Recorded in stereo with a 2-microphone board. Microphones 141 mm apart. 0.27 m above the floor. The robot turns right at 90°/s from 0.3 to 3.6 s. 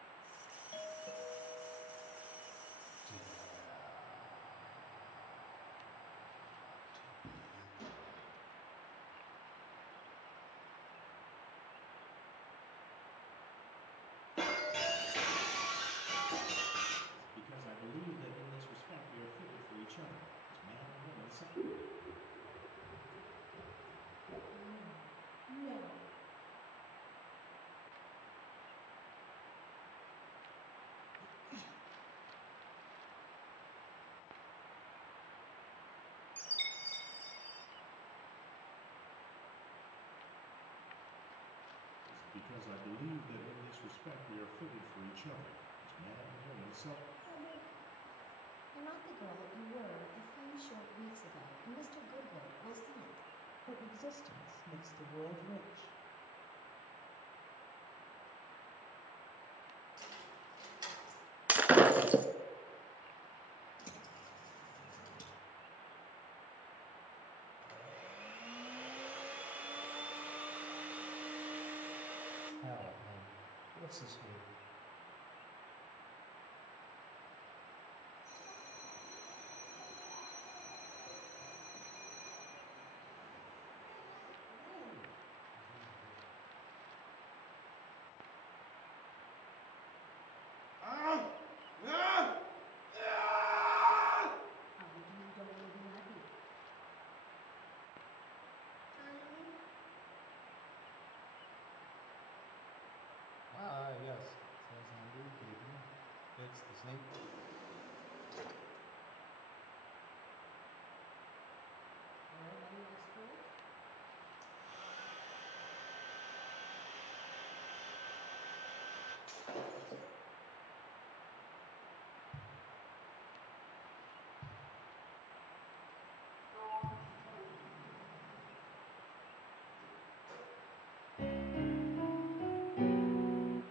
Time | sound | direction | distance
0.7 | a doorbell | 75° left | 1.5 m
3.1 | whispering | 85° left | 1.2 m
7.8 | an explosion | 25° left (ahead or behind) | 5 m
14.4 | breaking glass | 5° left (ahead or behind) | 3.5 m
17.1 | a man speaking | 50° right (ahead or behind) | 2.5 m
21.6 | scissors | 35° right (ahead or behind) | 2.5 m
24.5 | a woman speaking | centre (ahead or behind) | 5 m
31.2 | a sneeze | 15° right (ahead or behind) | 1.0 m
36.4 | a chime | 15° left (ahead or behind) | 0.7 m
42.1 | a man speaking | 50° right (ahead or behind) | 2.5 m
47.0 | a child speaking | 35° left (ahead or behind) | 4.5 m
48.7 | a woman speaking | 35° left (ahead or behind) | 1.5 m
53.7 | a woman speaking | 25° left (ahead or behind) | 0.9 m
60.0 | keys jangling | 30° right (ahead or behind) | 4 m
61.5 | breaking glass | 10° right (ahead or behind) | 0.6 m
63.8 | a bird | 75° left (ahead or behind) | 3 m
67.6 | a blender | 10° right (ahead or behind) | 0.9 m
72.6 | a man speaking | 30° right (ahead or behind) | 1.3 m
78.2 | a bell | 50° left (ahead or behind) | 3 m
84.4 | a man speaking | 50° right (ahead or behind) | 3 m
90.8 | a scream | 20° right (ahead or behind) | 3 m
94.8 | a woman speaking | 5° right (ahead or behind) | 2 m
98.9 | a child speaking | 5° left (ahead or behind) | 3.5 m
103.5 | a man speaking | 35° left (ahead or behind) | 1.1 m
107.1 | a drawer | 25° right (ahead or behind) | 3 m
112.3 | a man speaking | centre (ahead or behind) | 2 m
114.4 | a hair dryer | 60° right (ahead or behind) | 1.5 m
119.3 | breaking glass | 40° left (ahead or behind) | 3 m
122.3 | a thud | 70° left (ahead or behind) | 2.0 m
126.5 | a sliding door | 30° right (ahead or behind) | 2.5 m
131.2 | a piano | 70° left (ahead or behind) | 0.9 m